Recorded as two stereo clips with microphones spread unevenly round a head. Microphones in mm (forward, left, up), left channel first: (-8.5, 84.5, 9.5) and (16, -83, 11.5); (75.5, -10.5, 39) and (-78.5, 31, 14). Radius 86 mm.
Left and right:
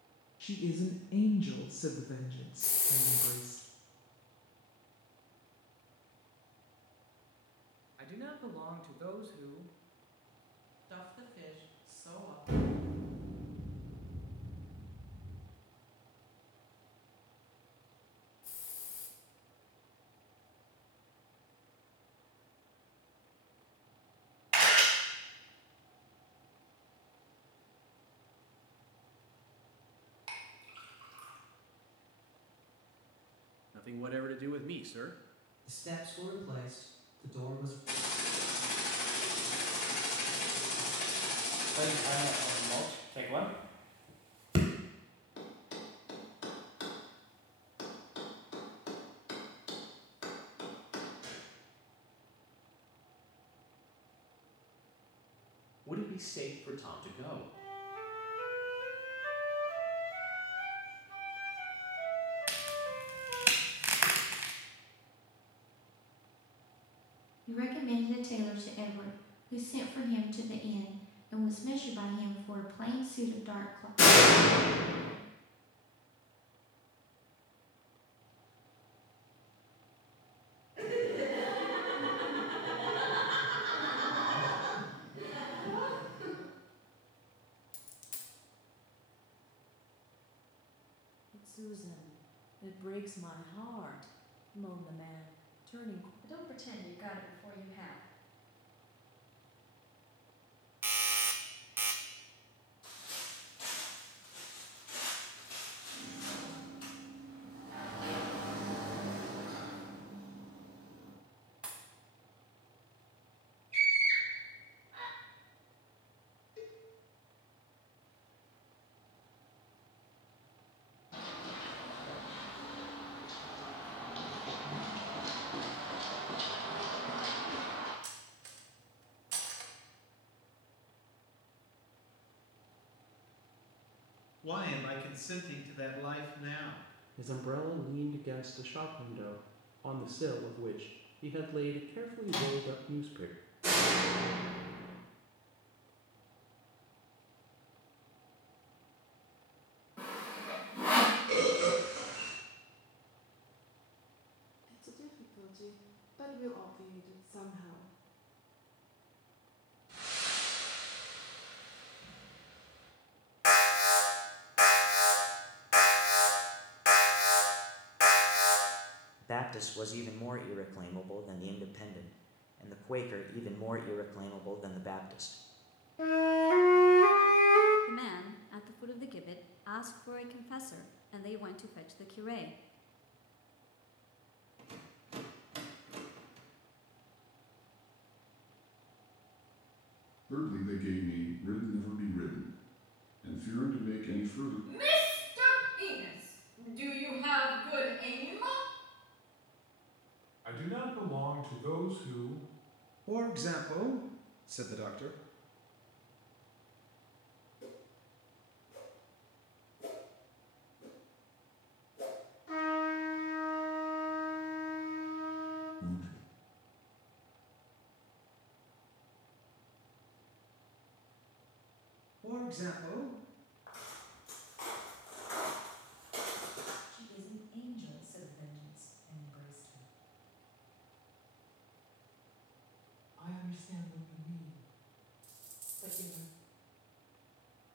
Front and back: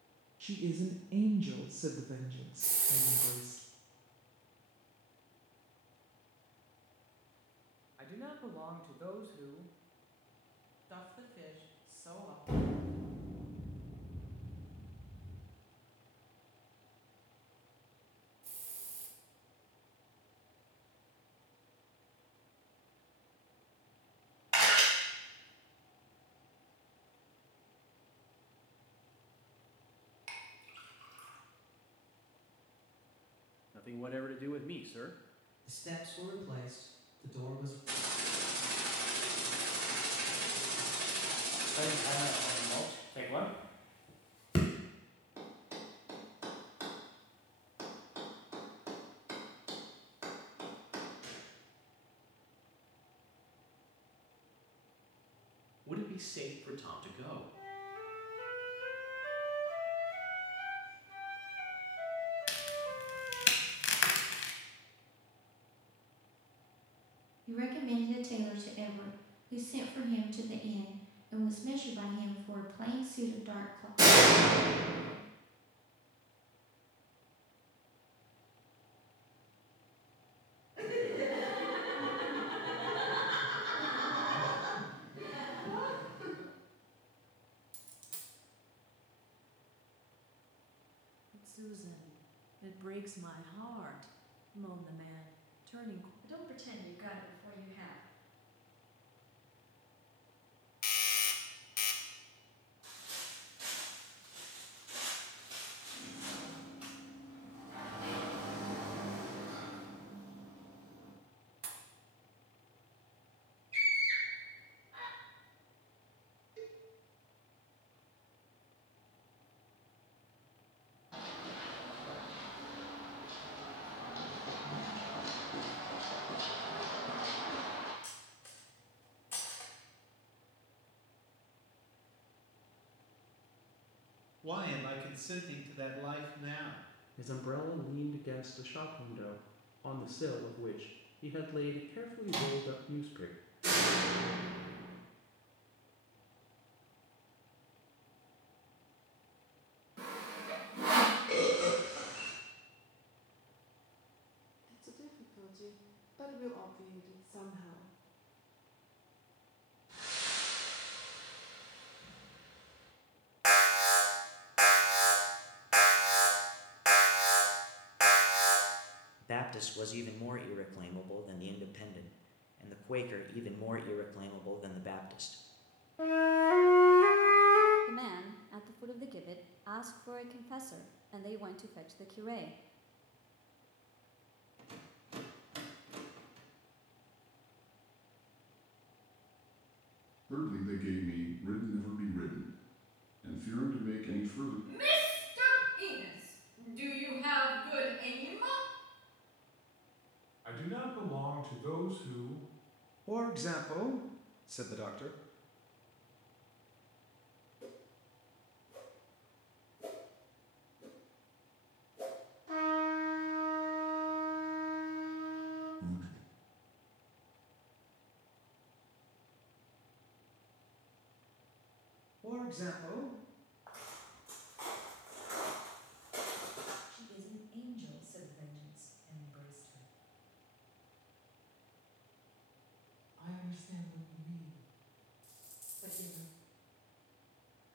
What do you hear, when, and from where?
0.4 s a woman speaking: 120° left, 0.6 m
2.6 s a hiss: 130° left, 0.9 m
8.0 s a man speaking: 115° right, 0.8 m
10.9 s a woman speaking: 115° right, 1.3 m
12.5 s an explosion: 95° right, 2.5 m
18.4 s a hiss: 115° left, 0.8 m
24.5 s a camera shutter: 130° right, 3.5 m
30.3 s a clink: 145° right, 1.0 m
33.7 s a man speaking: 100° right, 0.5 m
35.6 s a man speaking: 140° right, 3 m
37.9 s typing on a keyboard: 135° left, 2 m
41.8 s hammering: 40° right, 1.0 m
45.4 s a thud: 85° left, 1.3 m
51.2 s a gunshot: 145° right, 1.3 m
55.9 s a man speaking: 170° left, 1.3 m
57.5 s a flute: 140° right, 2.5 m
62.5 s a crack: 5° right, 0.7 m
67.5 s a woman speaking: 130° left, 1.7 m
74.0 s a door slam: 95° left, 1.3 m
80.8 s laughter: 135° right, 3.5 m
87.7 s a dropped coin: 105° left, 0.7 m
91.3 s a woman speaking: 165° left, 0.9 m
96.2 s a woman speaking: 170° left, 1.7 m
100.8 s a doorbell: 5° right, 0.5 m
102.8 s footsteps: 155° left, 2 m; by 106.9 s 75° left, 2 m
105.9 s a sliding door: 120° right, 3 m
111.6 s a pop: 165° right, 0.6 m
113.7 s a scream: 140° right, 2.5 m
116.6 s a cowbell: 130° left, 3 m
121.1 s running footsteps: 70° left, 2 m; by 127.9 s 115° right, 2.5 m
128.0 s cutlery clinking: 85° right, 0.9 m
134.4 s a man speaking: 105° left, 1.1 m
137.2 s a woman speaking: 45° right, 0.6 m
142.3 s a microwave: 115° left, 1.4 m
143.6 s a door slam: 160° right, 2 m
150.0 s sawing: straight behind, 1.4 m
151.3 s a bird: 110° right, 2.5 m
154.7 s a woman speaking: 50° left, 0.7 m
159.9 s breathing: 120° right, 3 m
163.4 s an alarm: 85° left, 1.9 m
169.2 s a man speaking: 25° left, 0.6 m
176.0 s a flute: 70° left, 0.7 m
177.9 s a woman speaking: 100° left, 0.5 m
184.6 s a rattle: 140° right, 0.6 m
190.3 s a man speaking: 70° left, 2.5 m
194.7 s a shout: 150° right, 2.5 m
200.4 s a man speaking: 140° right, 3 m
203.1 s a man speaking: 105° right, 0.6 m
207.6 s a whoosh: 65° left, 2 m
212.5 s a trumpet: 120° left, 2.5 m
215.8 s breathing: 150° left, 0.6 m
222.2 s a man speaking: 110° right, 1.2 m
223.7 s footsteps: 80° left, 3 m; by 226.8 s 105° right, 2 m
226.9 s a woman speaking: 115° left, 3 m
233.2 s a woman speaking: 155° right, 2.5 m
235.2 s a dropped coin: 105° right, 1.7 m